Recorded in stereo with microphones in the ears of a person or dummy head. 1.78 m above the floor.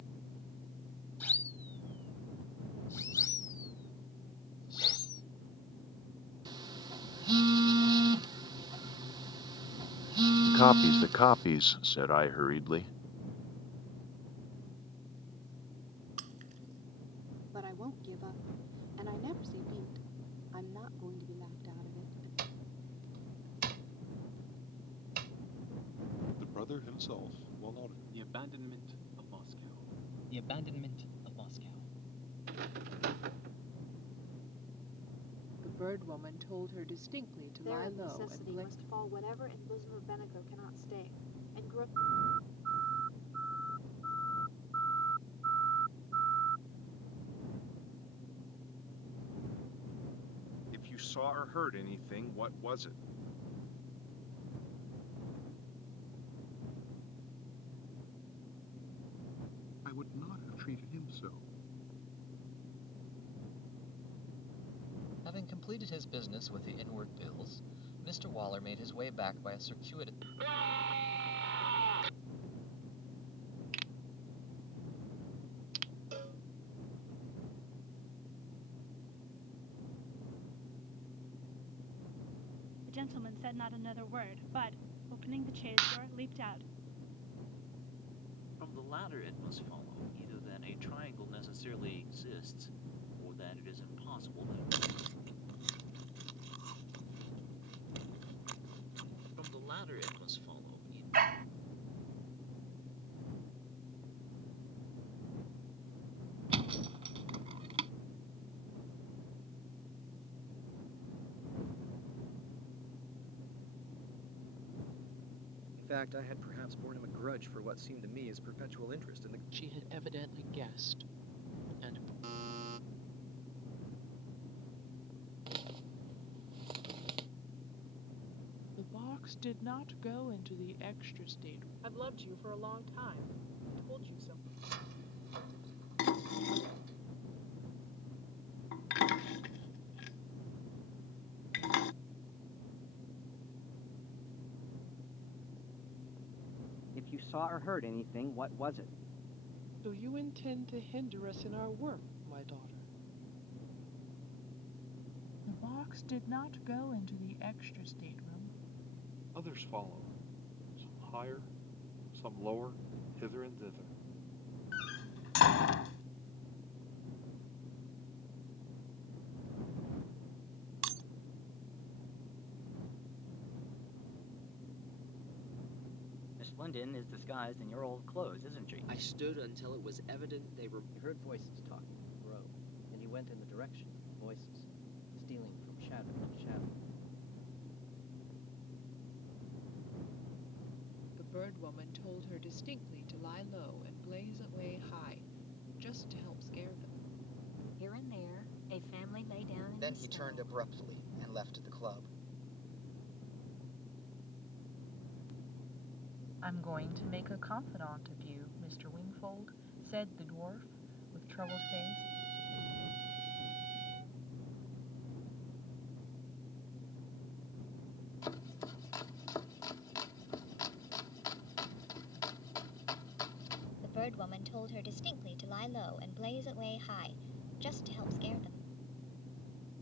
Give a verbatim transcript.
The copies, the copies, said I hurriedly. But I won't give up, and I never say beat. I'm not going to be laughed out of it. The brother himself, well noted. The abandonment of Moscow. The abandonment of Moscow. The bird woman told her distinctly to there lie low necessity and must fall whatever in bosom of Beniko cannot stay, and grew up. If you saw or heard anything, what was it? I would not have treated him so. Having completed his business with the inward bills, Mister Waller made his way back by a circuitous... The gentleman said not another word, but, opening the chaise door, leaped out. From the latter it must follow either that a triangle necessarily exists, or that it is impossible that... From the latter it must follow either... In fact, I had perhaps borne him a grudge for what seemed to me his perpetual interest in the... She had evidently guessed, and... The box did not go into the extra state. I've loved you for a long time. I told you so. If you saw or heard anything, what was it? Do you intend to hinder us in our work, my daughter? The box did not go into the extra stateroom. Others follow, some higher, some lower, hither and thither. Miss London is disguised in your old clothes, isn't she? I stood until it was evident they were... He heard voices talking in the row, and he went in the direction of the voices, stealing from shadow to shadow. The bird woman told her distinctly to lie low and blaze away high, just to help scare them. Here and there, a family lay down in Then the he snow. Turned abruptly and left the club. I'm going to make a confidant of you, Mister Wingfold, said the dwarf, with troubled face. The bird woman told her distinctly to lie low and blaze away high, just to help scare them.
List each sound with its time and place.
1.2 s a siren: 15° left (ahead or behind); by 5.2 s 30° left (ahead or behind)
6.5 s a phone buzzing: 20° right (ahead or behind)
10.5 s a man speaking: 20° left (ahead or behind)
16.2 s breaking glass: 40° right (ahead or behind)
17.5 s a woman speaking: 20° right (ahead or behind)
22.4 s an alarm clock: 55° right (ahead or behind)
26.4 s a man speaking: 55° left (ahead or behind)
28.1 s a man speaking: 25° right (ahead or behind)
30.3 s a man speaking: 40° left (ahead or behind)
32.5 s a rattle: 50° right (ahead or behind)
35.6 s a woman speaking: 15° right (ahead or behind)
37.6 s a woman speaking: 75° left (ahead or behind)
42.0 s a siren: 70° right (ahead or behind); by 46.6 s 80° right
50.7 s a man speaking: 65° left (ahead or behind)
59.9 s a man speaking: 40° left (ahead or behind)
65.2 s a man speaking: 30° left (ahead or behind)
70.2 s a scream: 65° right (ahead or behind)
73.7 s a pop: 40° right (ahead or behind)
76.1 s a cowbell: 40° right (ahead or behind)
82.9 s a woman speaking: 35° right (ahead or behind)
85.8 s a clap: 70° right (ahead or behind)
88.6 s a man speaking: 35° left (ahead or behind)
94.7 s chewing: 70° right (ahead or behind)
99.4 s a man speaking: 65° right (ahead or behind)
101.1 s a dog barking: 35° right (ahead or behind)
106.5 s a thud: 30° right (ahead or behind)
115.8 s a man speaking: 50° right (ahead or behind)
119.5 s a woman speaking: 40° right (ahead or behind)
122.2 s a buzzer: 40° right (ahead or behind)
125.5 s a man speaking: 30° right (ahead or behind)
128.8 s a woman speaking: 55° left (ahead or behind)
131.8 s a woman speaking: 30° right (ahead or behind)
134.4 s a cupboard door: 55° right (ahead or behind)
136.0 s dishes clattering: 50° left (ahead or behind)
146.9 s a man speaking: 10° left (ahead or behind)
149.8 s a woman speaking: 35° right (ahead or behind)
155.5 s a woman speaking: 75° left (ahead or behind)
159.3 s a man speaking: 10° right (ahead or behind)
164.7 s a door slam: 60° left (ahead or behind)
170.8 s breaking glass: 75° right (ahead or behind)
176.4 s a man speaking: 5° left (ahead or behind)
178.9 s a man speaking: 55° right (ahead or behind)
180.9 s a man speaking: 70° left (ahead or behind)
191.2 s a woman speaking: 60° left (ahead or behind)
197.8 s a woman speaking: 75° left (ahead or behind)
199.8 s a man speaking: 20° right (ahead or behind)
206.4 s a woman speaking: 10° right (ahead or behind)
211.4 s a trumpet: 40° right (ahead or behind)
218.2 s chopping: 20° left (ahead or behind)
223.8 s a woman speaking: 45° left (ahead or behind)